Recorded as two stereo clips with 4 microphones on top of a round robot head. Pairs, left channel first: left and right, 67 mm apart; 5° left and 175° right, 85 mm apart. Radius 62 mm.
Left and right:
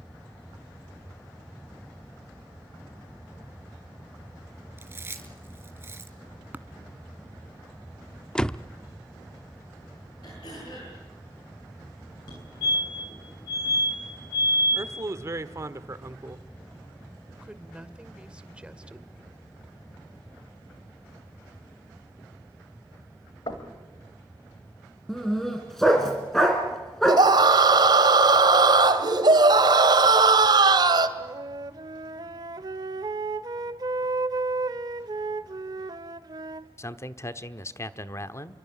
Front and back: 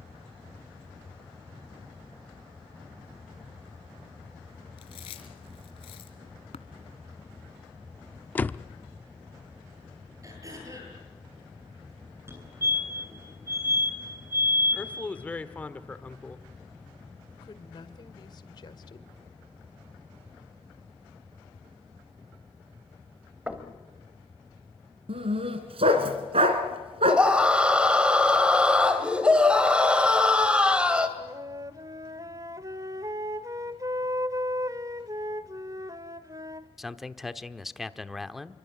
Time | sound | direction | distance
4.8 | chewing | 35° right | 2.5 m
6.5 | tapping | 25° right | 1.3 m
8.3 | a door slam | 30° left | 0.6 m
10.2 | throat clearing | 135° left | 10 m
12.3 | a fire alarm | 125° left | 9 m
14.7 | a man speaking | 65° right | 1.3 m
17.4 | a woman speaking | 20° right | 1.9 m
23.5 | knocking | 110° left | 2.5 m
25.1 | a dog barking | 175° left | 2.5 m
27.1 | a scream | 95° right | 2.5 m
31.2 | a flute | 120° right | 0.7 m
36.8 | a man speaking | 100° left | 1.1 m